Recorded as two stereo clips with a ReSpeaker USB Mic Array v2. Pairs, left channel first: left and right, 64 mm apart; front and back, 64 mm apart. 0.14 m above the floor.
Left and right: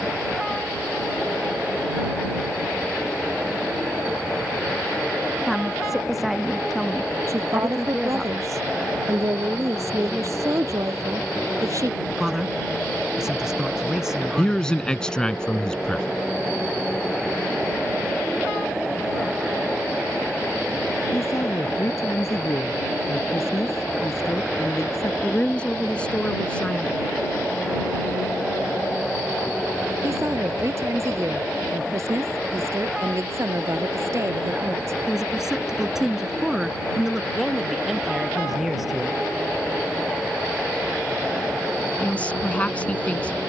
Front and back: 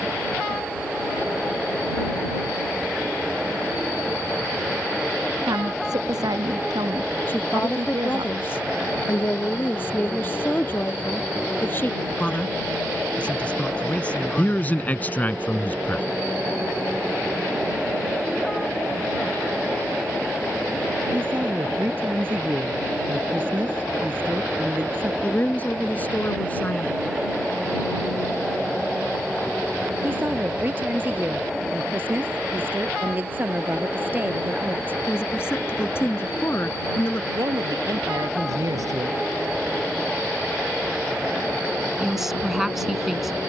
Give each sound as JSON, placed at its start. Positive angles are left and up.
{"t": 5.5, "sound": "a woman speaking", "azimuth_deg": -175}
{"t": 7.3, "sound": "a woman speaking", "azimuth_deg": -55}
{"t": 12.2, "sound": "a man speaking", "azimuth_deg": -20}
{"t": 14.4, "sound": "a man speaking", "azimuth_deg": 25}
{"t": 21.1, "sound": "a woman speaking", "azimuth_deg": 125}
{"t": 25.2, "sound": "a woman speaking", "azimuth_deg": 30}
{"t": 30.0, "sound": "a woman speaking", "azimuth_deg": -125}
{"t": 35.1, "sound": "a woman speaking", "azimuth_deg": -10}
{"t": 37.4, "sound": "a man speaking", "azimuth_deg": -175}
{"t": 42.0, "sound": "a woman speaking", "azimuth_deg": 105}